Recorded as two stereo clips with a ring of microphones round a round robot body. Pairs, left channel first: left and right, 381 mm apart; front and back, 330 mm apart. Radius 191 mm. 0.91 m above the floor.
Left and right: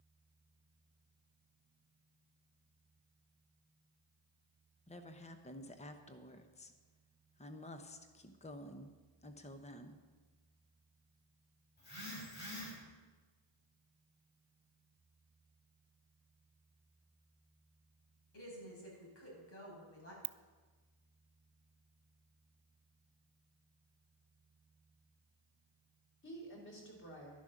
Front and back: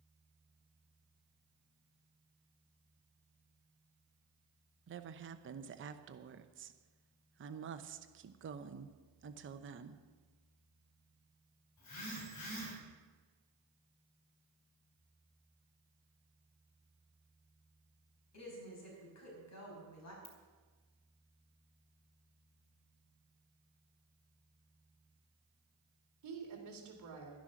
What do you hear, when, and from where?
4.9 s a woman speaking: 155° left, 0.9 m
11.8 s a phone buzzing: 25° left, 6 m
18.3 s a woman speaking: 35° left, 5 m
20.2 s a ringtone: 75° right, 0.5 m
26.2 s a woman speaking: 150° left, 3.5 m